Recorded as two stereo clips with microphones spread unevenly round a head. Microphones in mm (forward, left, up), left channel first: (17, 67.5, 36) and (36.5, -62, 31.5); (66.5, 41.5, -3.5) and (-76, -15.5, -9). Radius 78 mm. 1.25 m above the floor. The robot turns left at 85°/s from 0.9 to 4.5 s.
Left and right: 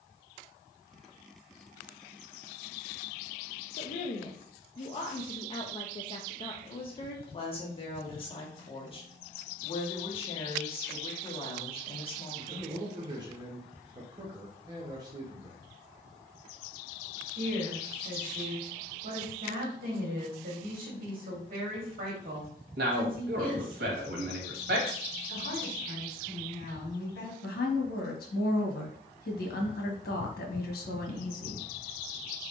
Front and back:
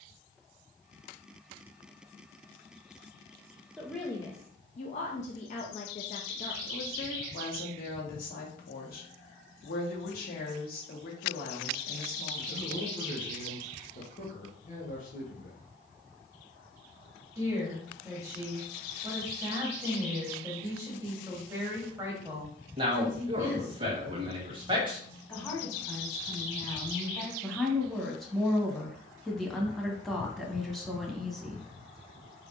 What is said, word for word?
But really, miss, you oughtn't to be out like this after It dark. was very pleasant there on this side porch, where there were chairs, a wicker lounge, and a small There's a little table. television, a cooker, and our sleeping bag. "Dear," said she, "what a sad thing it is that he should be so very frightful." Now, Since he you're is. pathetic in many respects. The hardest part is coming now, and that's behind the words, moreover, hid the unuttered thought that made her so uneasy.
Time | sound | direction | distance
3.8 | a woman speaking | 120° left | 0.6 m
6.6 | a woman speaking | 50° left | 1.4 m
12.4 | a man speaking | 25° right | 1.0 m
17.4 | a woman speaking | 80° right | 1.5 m
22.8 | a man speaking | 95° right | 1.4 m
25.3 | a woman speaking | 95° left | 1.7 m
27.4 | a woman speaking | 110° left | 1.2 m